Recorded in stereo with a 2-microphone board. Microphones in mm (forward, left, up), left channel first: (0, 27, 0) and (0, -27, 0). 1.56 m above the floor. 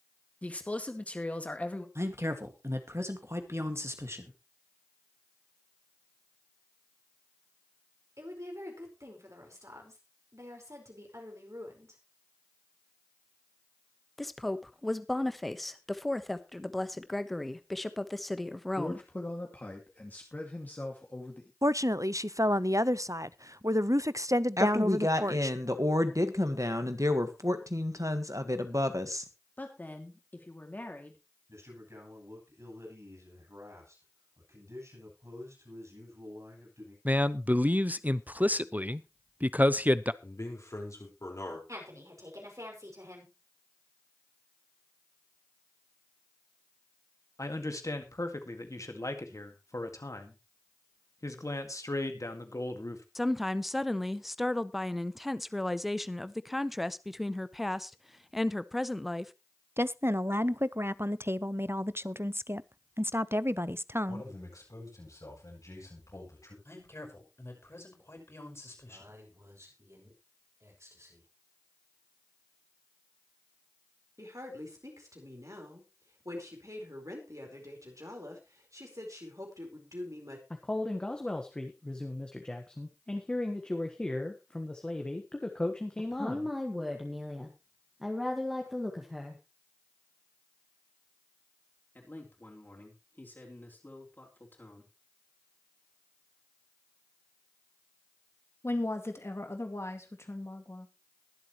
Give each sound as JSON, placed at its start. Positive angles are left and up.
{"t": 0.4, "sound": "a man speaking", "side_deg": 25, "distance_m": 1.9}
{"t": 1.9, "sound": "a woman speaking", "side_deg": -55, "distance_m": 2.0}
{"t": 8.2, "sound": "a woman speaking", "side_deg": -65, "distance_m": 5.0}
{"t": 14.2, "sound": "a woman speaking", "side_deg": 0, "distance_m": 1.1}
{"t": 18.8, "sound": "a man speaking", "side_deg": 35, "distance_m": 2.0}
{"t": 21.6, "sound": "a woman speaking", "side_deg": -80, "distance_m": 0.5}
{"t": 24.6, "sound": "a woman speaking", "side_deg": -75, "distance_m": 1.6}
{"t": 29.6, "sound": "a woman speaking", "side_deg": 35, "distance_m": 2.5}
{"t": 31.5, "sound": "a man speaking", "side_deg": -65, "distance_m": 9.5}
{"t": 37.0, "sound": "a man speaking", "side_deg": -30, "distance_m": 0.6}
{"t": 40.2, "sound": "a man speaking", "side_deg": 75, "distance_m": 5.0}
{"t": 41.7, "sound": "a woman speaking", "side_deg": -75, "distance_m": 6.0}
{"t": 47.4, "sound": "a man speaking", "side_deg": 75, "distance_m": 2.0}
{"t": 53.1, "sound": "a woman speaking", "side_deg": -5, "distance_m": 0.5}
{"t": 59.8, "sound": "a woman speaking", "side_deg": -45, "distance_m": 0.5}
{"t": 64.1, "sound": "a man speaking", "side_deg": 90, "distance_m": 9.5}
{"t": 66.7, "sound": "a woman speaking", "side_deg": 55, "distance_m": 5.0}
{"t": 68.9, "sound": "a man speaking", "side_deg": -65, "distance_m": 7.0}
{"t": 74.2, "sound": "a woman speaking", "side_deg": -75, "distance_m": 4.5}
{"t": 80.5, "sound": "a man speaking", "side_deg": 15, "distance_m": 1.4}
{"t": 86.0, "sound": "a woman speaking", "side_deg": 0, "distance_m": 1.8}
{"t": 92.0, "sound": "a man speaking", "side_deg": 40, "distance_m": 3.5}
{"t": 98.6, "sound": "a woman speaking", "side_deg": 55, "distance_m": 2.0}